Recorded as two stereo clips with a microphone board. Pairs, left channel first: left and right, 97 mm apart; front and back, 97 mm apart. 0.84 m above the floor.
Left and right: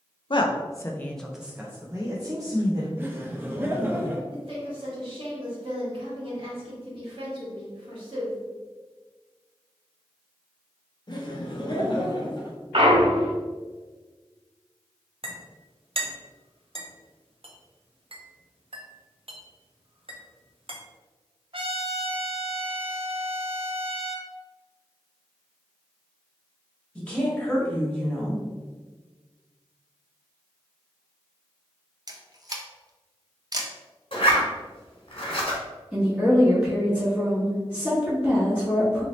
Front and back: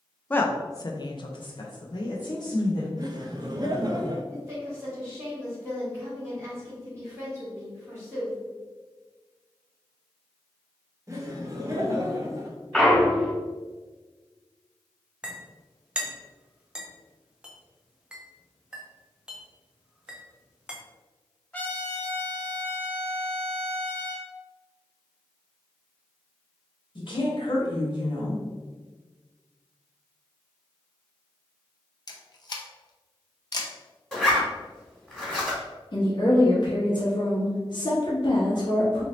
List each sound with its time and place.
0.3 s a woman speaking: 70° left, 0.6 m; by 2.9 s 45° right, 1.1 m
3.0 s laughter: 150° right, 0.6 m
4.3 s a woman speaking: 115° right, 1.4 m
11.1 s laughter: 125° left, 0.9 m
12.7 s a clunk: 80° right, 0.6 m
15.2 s a clink: 100° right, 0.6 m
21.5 s a trumpet: 70° right, 0.6 m
26.9 s a woman speaking: 10° left, 1.4 m
32.1 s a camera shutter: 40° right, 0.6 m
34.1 s a zipper: 90° left, 1.5 m
35.9 s a woman speaking: 15° right, 1.0 m